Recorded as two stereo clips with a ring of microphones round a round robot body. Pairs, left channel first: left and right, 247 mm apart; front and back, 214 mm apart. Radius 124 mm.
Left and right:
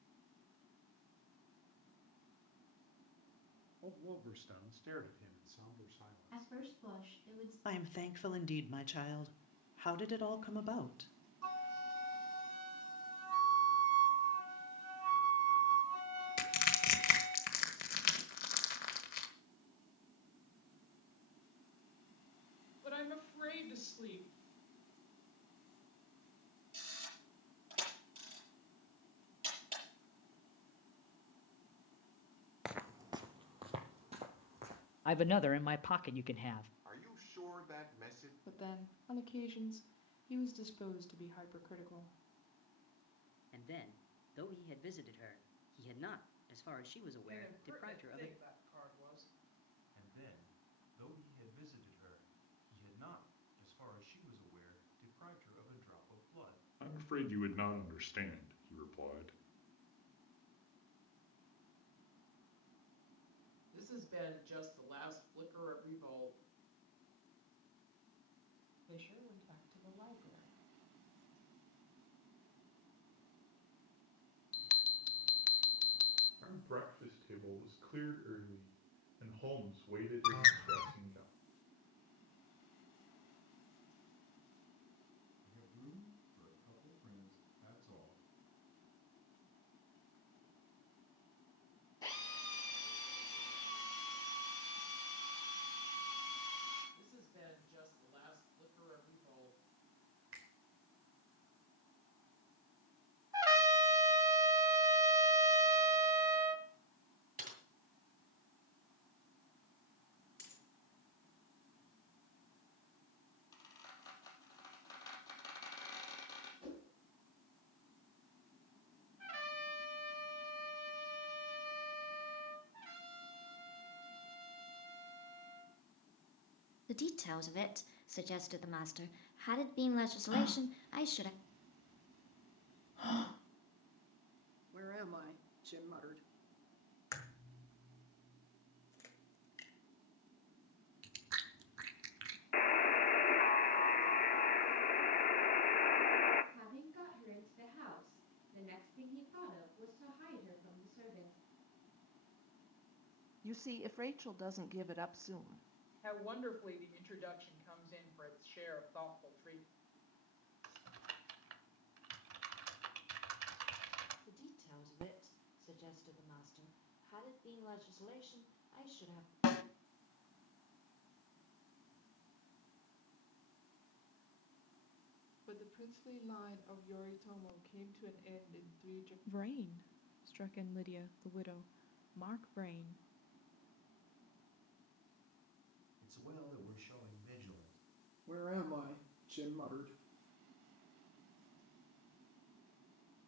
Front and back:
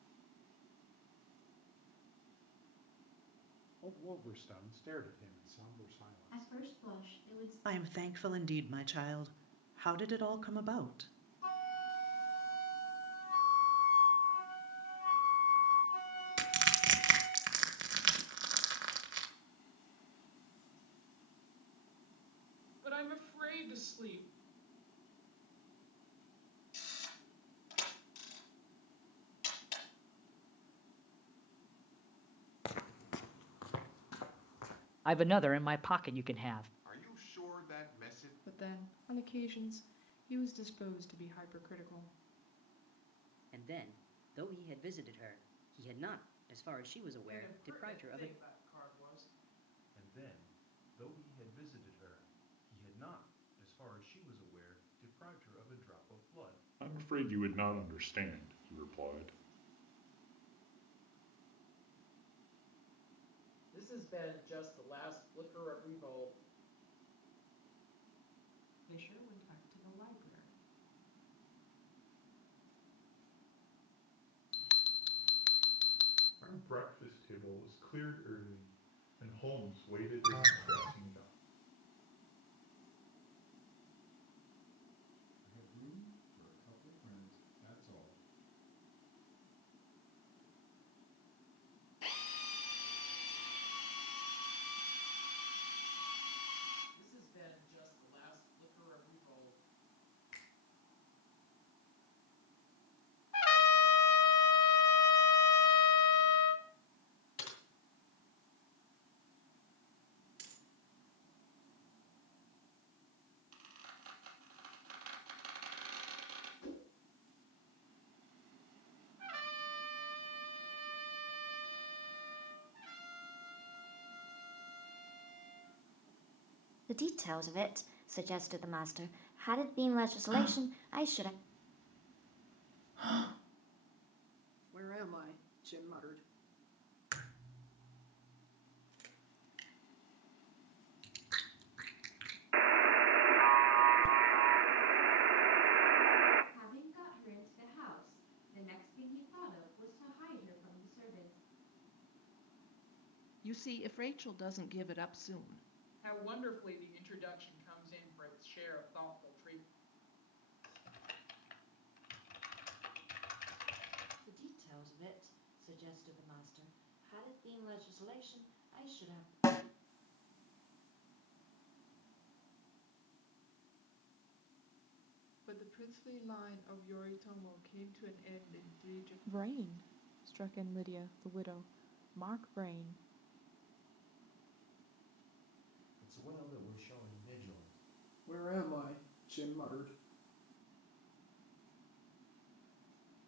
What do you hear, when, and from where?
3.8 s a man speaking: 50° right, 1.5 m; by 6.5 s 140° right, 3 m
6.3 s a woman speaking: straight ahead, 5.5 m
7.7 s a woman speaking: 150° left, 1.2 m
11.4 s a flute: 60° right, 1.6 m
16.4 s crushing: 145° left, 1.5 m
22.8 s a woman speaking: 155° left, 3.5 m
26.7 s a camera shutter: 20° right, 6.5 m
32.6 s footsteps: 5° right, 0.6 m; by 34.8 s 25° right, 2.5 m
35.0 s a man speaking: 95° left, 0.5 m
36.9 s a man speaking: 15° right, 2.5 m
38.5 s a woman speaking: 25° left, 1.9 m
43.5 s a man speaking: 140° left, 1.2 m
47.3 s a woman speaking: 35° right, 4 m
50.0 s a man speaking: 90° right, 3 m
56.8 s a man speaking: 135° left, 1.8 m
63.7 s a woman speaking: 80° right, 2.5 m
68.9 s a woman speaking: 20° right, 4 m
74.5 s a bell: 35° left, 0.5 m
76.4 s a man speaking: 45° right, 3 m
80.2 s a bird: 110° left, 0.9 m
85.4 s a man speaking: 65° right, 5 m
92.0 s a drill: 15° left, 5.5 m
97.0 s a woman speaking: 20° right, 6 m
100.3 s a finger snap: 50° right, 3 m
103.3 s a trumpet: 15° right, 1.6 m
107.4 s typing on a keyboard: 30° right, 2.5 m
110.4 s a dropped coin: 170° left, 4.5 m
113.5 s a squeak: 165° left, 3.5 m
116.6 s a whoosh: 20° right, 7 m
119.2 s a trumpet: 150° right, 6 m
122.7 s a trumpet: 105° right, 3.5 m
126.9 s a woman speaking: 105° left, 1.1 m
130.3 s a gasp: 155° left, 2.5 m
134.7 s a woman speaking: 135° right, 1.3 m
137.1 s a crack: 170° left, 1.6 m
141.0 s chewing: 130° right, 1.1 m
142.5 s a buzzer: 150° left, 0.8 m
146.5 s a woman speaking: 30° right, 5.5 m
153.4 s a woman speaking: 15° right, 0.6 m
156.0 s a woman speaking: 10° left, 3 m
160.6 s typing on a keyboard: 60° right, 0.7 m
164.3 s a woman speaking: 160° left, 2 m
169.4 s a snare drum: 75° left, 0.8 m
175.5 s a woman speaking: 25° left, 1.9 m
179.3 s a woman speaking: 120° left, 0.5 m
186.0 s a man speaking: 70° right, 3 m
188.3 s a woman speaking: 40° right, 1.5 m